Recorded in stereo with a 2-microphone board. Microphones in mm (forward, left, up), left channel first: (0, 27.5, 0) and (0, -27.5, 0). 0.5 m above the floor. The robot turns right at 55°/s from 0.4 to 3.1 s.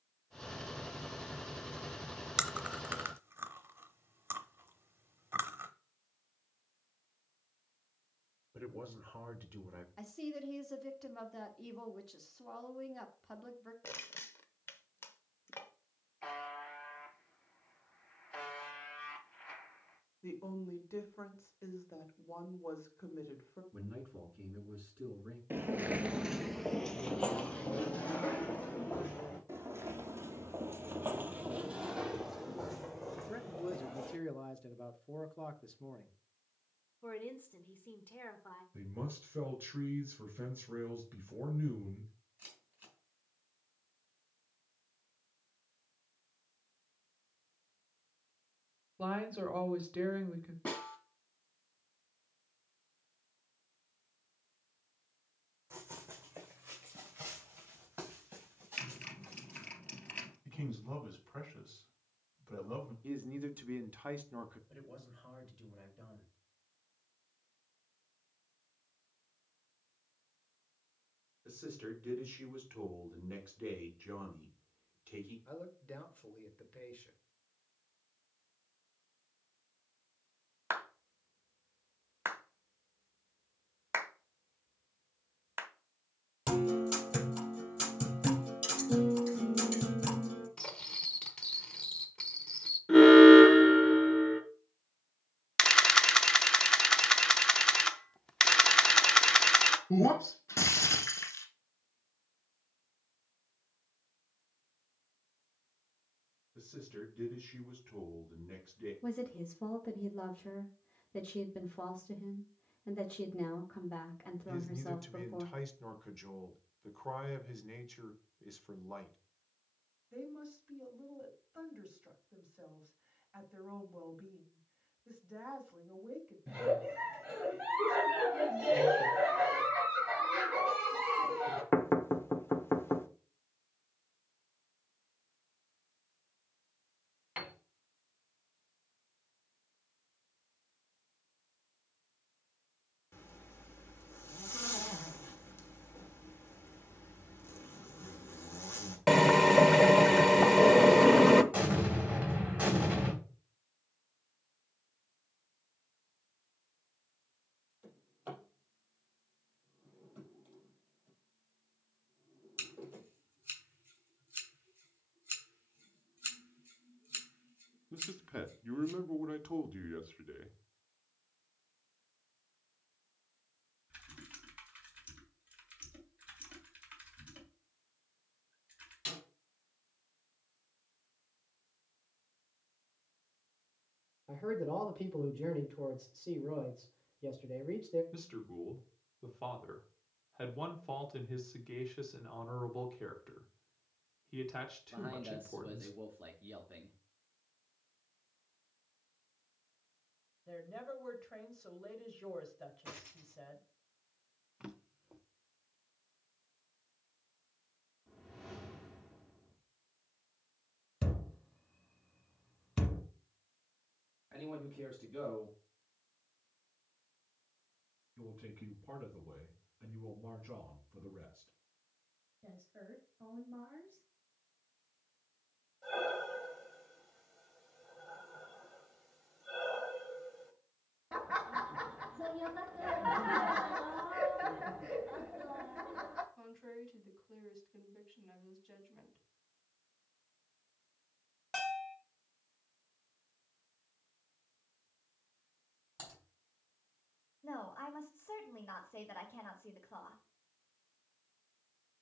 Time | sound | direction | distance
2.4 | chewing | 10° right (ahead or behind) | 0.7 m
8.5 | a man speaking | 40° right (ahead or behind) | 1.6 m
10.0 | a woman speaking | 5° left (ahead or behind) | 1.2 m
13.8 | crushing | 45° left (ahead or behind) | 0.7 m
16.2 | a buzzer | 20° left (ahead or behind) | 1.8 m
20.2 | a woman speaking | 60° left (ahead or behind) | 1.4 m
23.7 | a man speaking | 35° right (ahead or behind) | 5.5 m
25.5 | footsteps | 40° right (ahead or behind) | 0.6 m
29.5 | footsteps | 50° right (ahead or behind) | 1.1 m
33.2 | a man speaking | 15° left (ahead or behind) | 0.7 m
37.0 | a woman speaking | 35° left (ahead or behind) | 1.2 m
38.7 | a man speaking | 45° right (ahead or behind) | 2.5 m
42.4 | a camera shutter | 35° right (ahead or behind) | 3 m
49.0 | a woman speaking | 30° right (ahead or behind) | 1.2 m
50.6 | a snare drum | 25° left (ahead or behind) | 1.7 m
55.7 | running footsteps | 50° right (ahead or behind) | 1.4 m
58.8 | typing on a keyboard | 25° left (ahead or behind) | 1.7 m
60.5 | a man speaking | 20° right (ahead or behind) | 4.5 m
63.0 | a man speaking | 30° right (ahead or behind) | 0.8 m
64.7 | a man speaking | 5° right (ahead or behind) | 3 m
71.5 | a man speaking | 25° right (ahead or behind) | 2.5 m
75.5 | a man speaking | 25° left (ahead or behind) | 1.6 m
80.7 | a clap | 45° right (ahead or behind) | 1.0 m
86.5 | a guitar | 20° right (ahead or behind) | 5.5 m
90.6 | cutlery clinking | 15° left (ahead or behind) | 1.0 m
92.9 | an alarm | 10° left (ahead or behind) | 1.1 m
95.6 | a camera shutter | 10° left (ahead or behind) | 0.5 m
99.9 | breaking glass | 70° left (ahead or behind) | 0.9 m
106.5 | a man speaking | 30° right (ahead or behind) | 4 m
109.0 | a woman speaking | 20° left (ahead or behind) | 1.1 m
114.5 | a man speaking | centre (ahead or behind) | 1.2 m
120.1 | a woman speaking | 20° right (ahead or behind) | 3 m
126.5 | a giggle | 20° right (ahead or behind) | 5 m
131.7 | knocking | 45° left (ahead or behind) | 0.6 m
137.4 | a piano | 25° right (ahead or behind) | 1.6 m
143.1 | a zipper | 50° left (ahead or behind) | 1.3 m
149.1 | a drill | centre (ahead or behind) | 0.7 m
151.5 | an explosion | 30° right (ahead or behind) | 2.5 m
157.8 | a drawer | 30° right (ahead or behind) | 4.5 m
162.6 | scissors | 45° right (ahead or behind) | 3 m
167.9 | a man speaking | 30° right (ahead or behind) | 0.8 m
173.9 | typing on a keyboard | 25° right (ahead or behind) | 1.7 m
179.1 | a snare drum | 30° right (ahead or behind) | 5 m
184.3 | a man speaking | 10° left (ahead or behind) | 1.5 m
188.1 | a man speaking | 5° left (ahead or behind) | 1.2 m
194.9 | a man speaking | 35° right (ahead or behind) | 0.8 m
200.5 | a woman speaking | 5° left (ahead or behind) | 2.5 m
202.8 | a dropped coin | 35° right (ahead or behind) | 5 m
204.6 | a drawer | 15° right (ahead or behind) | 0.7 m
208.1 | a whoosh | centre (ahead or behind) | 1.3 m
211.0 | a thud | 15° left (ahead or behind) | 1.9 m
214.3 | a man speaking | 15° right (ahead or behind) | 2.5 m
218.2 | a man speaking | 35° right (ahead or behind) | 4 m
222.4 | a woman speaking | 50° right (ahead or behind) | 2.5 m
225.8 | breathing | 5° right (ahead or behind) | 3 m
231.1 | laughter | 15° right (ahead or behind) | 0.7 m
236.4 | a woman speaking | centre (ahead or behind) | 3 m
241.5 | a bell | 5° left (ahead or behind) | 2 m
246.0 | typing on a keyboard | 30° right (ahead or behind) | 5 m
247.4 | a woman speaking | 45° left (ahead or behind) | 2 m